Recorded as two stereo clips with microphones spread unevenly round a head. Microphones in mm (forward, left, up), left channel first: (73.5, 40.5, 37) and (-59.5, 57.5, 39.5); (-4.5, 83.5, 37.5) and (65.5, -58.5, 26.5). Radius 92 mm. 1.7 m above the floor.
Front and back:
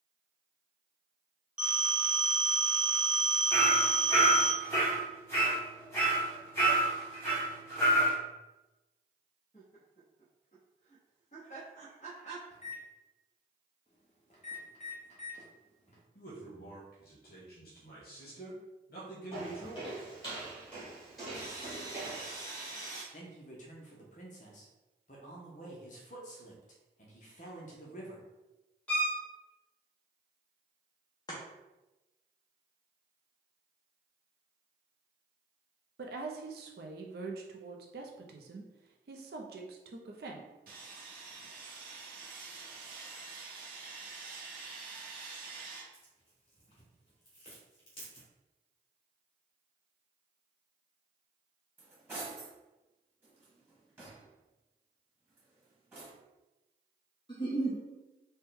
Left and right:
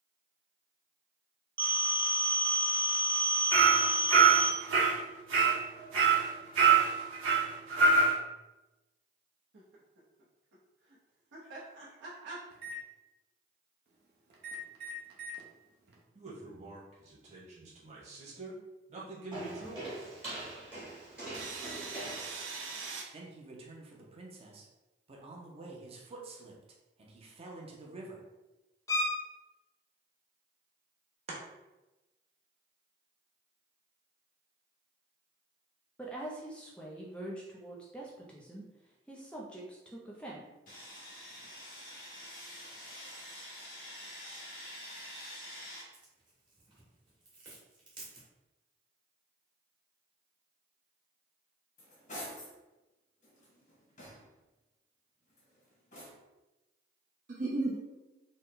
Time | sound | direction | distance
1.6 | a phone ringing | 105° right | 0.6 m
3.5 | hammering | 85° right | 1.0 m
9.5 | laughter | 60° right | 0.9 m
12.5 | a microwave | 55° right | 0.7 m
16.1 | a man speaking | 15° right | 1.4 m
19.3 | footsteps | 20° right | 1.9 m
21.3 | sawing | 80° right | 0.6 m
23.1 | a man speaking | 20° right | 0.7 m
28.9 | a violin | 70° left | 0.6 m
31.3 | chopping | 55° right | 0.6 m
36.0 | a woman speaking | 160° right | 0.5 m
40.7 | sawing | 165° left | 1.1 m
45.9 | tearing paper | 20° right | 1.5 m
51.8 | cutlery clinking | 100° left | 1.3 m
57.3 | a giggle | 65° right | 0.7 m